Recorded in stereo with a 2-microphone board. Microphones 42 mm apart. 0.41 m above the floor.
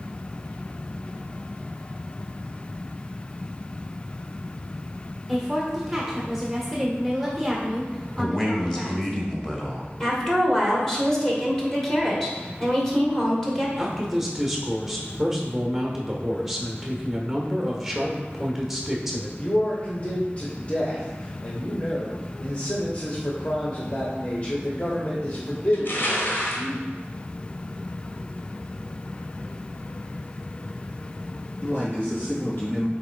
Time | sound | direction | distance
5.3 | a woman speaking | centre (ahead or behind) | 1.2 m
8.2 | a man speaking | 15° left (ahead or behind) | 1.9 m
10.0 | a woman speaking | 10° left (ahead or behind) | 1.7 m
13.8 | a man speaking | 5° right (ahead or behind) | 1.0 m
19.4 | a man speaking | 35° left (ahead or behind) | 1.1 m
25.7 | crushing | 55° left (ahead or behind) | 1.2 m
31.6 | a man speaking | 50° left (ahead or behind) | 3 m